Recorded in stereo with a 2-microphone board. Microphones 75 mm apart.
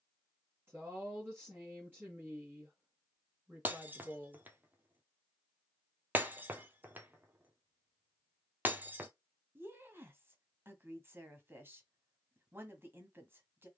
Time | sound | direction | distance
0.7 | a woman speaking | 25° right (ahead or behind) | 1.9 m
3.6 | breaking glass | 25° right (ahead or behind) | 0.7 m
9.6 | a woman speaking | 30° right (ahead or behind) | 1.3 m